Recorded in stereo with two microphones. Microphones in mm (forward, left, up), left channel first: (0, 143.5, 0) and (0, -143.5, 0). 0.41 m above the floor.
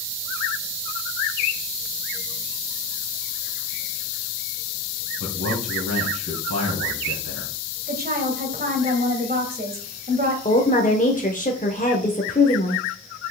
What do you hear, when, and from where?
5.2 s a man speaking: 65° right (ahead or behind), 2.5 m
7.9 s a woman speaking: 30° right (ahead or behind), 1.7 m
10.4 s a woman speaking: 30° left (ahead or behind), 0.8 m